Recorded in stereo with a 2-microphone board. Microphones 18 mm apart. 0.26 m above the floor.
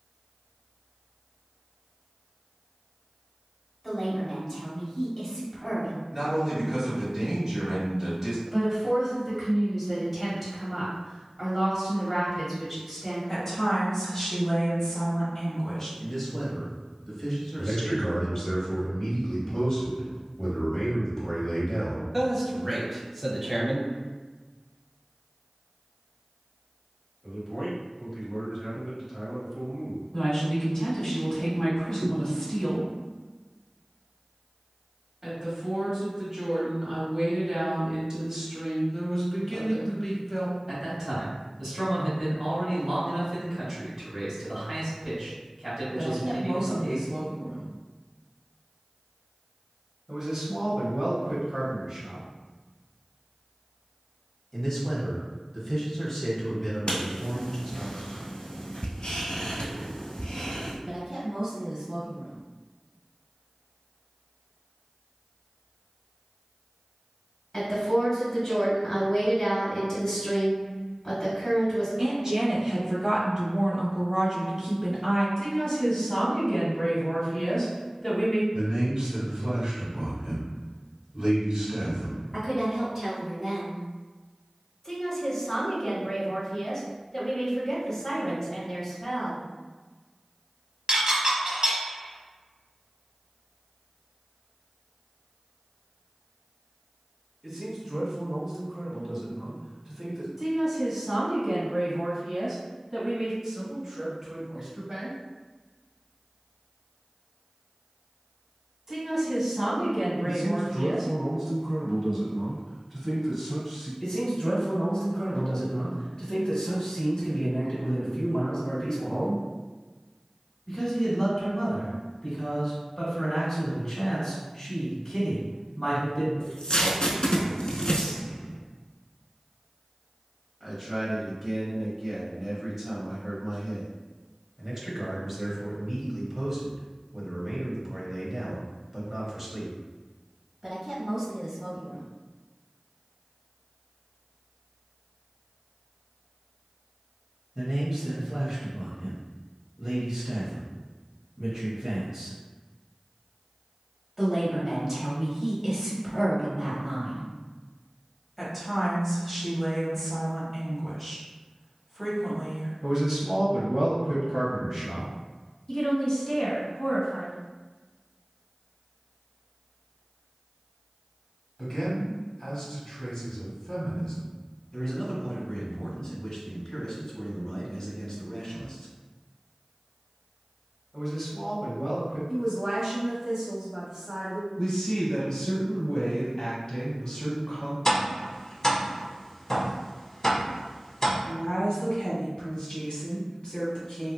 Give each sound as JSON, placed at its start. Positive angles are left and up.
{"t": 3.8, "sound": "a woman speaking", "side_deg": 25, "distance_m": 1.7}
{"t": 6.1, "sound": "a man speaking", "side_deg": -10, "distance_m": 1.9}
{"t": 8.5, "sound": "a woman speaking", "side_deg": 0, "distance_m": 1.3}
{"t": 13.3, "sound": "a woman speaking", "side_deg": 15, "distance_m": 1.2}
{"t": 16.0, "sound": "a man speaking", "side_deg": 20, "distance_m": 1.0}
{"t": 17.6, "sound": "a man speaking", "side_deg": 15, "distance_m": 1.2}
{"t": 22.1, "sound": "a man speaking", "side_deg": -5, "distance_m": 1.3}
{"t": 27.2, "sound": "a man speaking", "side_deg": -10, "distance_m": 1.2}
{"t": 30.1, "sound": "a woman speaking", "side_deg": 30, "distance_m": 1.7}
{"t": 35.2, "sound": "a woman speaking", "side_deg": -30, "distance_m": 1.6}
{"t": 38.9, "sound": "a man speaking", "side_deg": 20, "distance_m": 1.1}
{"t": 40.7, "sound": "a man speaking", "side_deg": -20, "distance_m": 1.9}
{"t": 46.0, "sound": "a woman speaking", "side_deg": -40, "distance_m": 1.4}
{"t": 50.1, "sound": "a man speaking", "side_deg": -20, "distance_m": 1.1}
{"t": 54.5, "sound": "a man speaking", "side_deg": 20, "distance_m": 1.1}
{"t": 56.9, "sound": "writing", "side_deg": 70, "distance_m": 1.3}
{"t": 60.9, "sound": "a woman speaking", "side_deg": -40, "distance_m": 2.0}
{"t": 67.5, "sound": "a woman speaking", "side_deg": 30, "distance_m": 1.8}
{"t": 72.0, "sound": "a woman speaking", "side_deg": -35, "distance_m": 1.2}
{"t": 75.4, "sound": "a woman speaking", "side_deg": 40, "distance_m": 1.4}
{"t": 78.5, "sound": "a man speaking", "side_deg": -55, "distance_m": 1.5}
{"t": 82.3, "sound": "a woman speaking", "side_deg": -5, "distance_m": 1.4}
{"t": 84.8, "sound": "a woman speaking", "side_deg": 15, "distance_m": 1.1}
{"t": 90.9, "sound": "dishes clattering", "side_deg": -50, "distance_m": 1.0}
{"t": 97.4, "sound": "a man speaking", "side_deg": -20, "distance_m": 1.4}
{"t": 100.4, "sound": "a woman speaking", "side_deg": 0, "distance_m": 1.7}
{"t": 103.4, "sound": "a man speaking", "side_deg": -20, "distance_m": 1.5}
{"t": 108.9, "sound": "a woman speaking", "side_deg": -15, "distance_m": 1.5}
{"t": 110.2, "sound": "a man speaking", "side_deg": -15, "distance_m": 1.2}
{"t": 114.0, "sound": "a man speaking", "side_deg": 45, "distance_m": 1.3}
{"t": 120.7, "sound": "a man speaking", "side_deg": 20, "distance_m": 1.5}
{"t": 126.4, "sound": "tape being pulled", "side_deg": 60, "distance_m": 0.6}
{"t": 130.6, "sound": "a man speaking", "side_deg": -10, "distance_m": 1.2}
{"t": 134.6, "sound": "a man speaking", "side_deg": -20, "distance_m": 0.9}
{"t": 140.6, "sound": "a woman speaking", "side_deg": -25, "distance_m": 1.6}
{"t": 147.6, "sound": "a man speaking", "side_deg": -20, "distance_m": 0.9}
{"t": 154.2, "sound": "a woman speaking", "side_deg": -25, "distance_m": 1.4}
{"t": 158.4, "sound": "a woman speaking", "side_deg": -5, "distance_m": 1.1}
{"t": 162.8, "sound": "a man speaking", "side_deg": -25, "distance_m": 1.5}
{"t": 165.7, "sound": "a woman speaking", "side_deg": 55, "distance_m": 1.6}
{"t": 171.6, "sound": "a man speaking", "side_deg": 45, "distance_m": 1.4}
{"t": 174.7, "sound": "a man speaking", "side_deg": 35, "distance_m": 1.2}
{"t": 180.9, "sound": "a man speaking", "side_deg": 5, "distance_m": 1.2}
{"t": 182.3, "sound": "a woman speaking", "side_deg": -35, "distance_m": 1.1}
{"t": 184.6, "sound": "a man speaking", "side_deg": 45, "distance_m": 1.2}
{"t": 187.8, "sound": "tapping", "side_deg": 30, "distance_m": 0.8}
{"t": 191.2, "sound": "a woman speaking", "side_deg": 50, "distance_m": 1.5}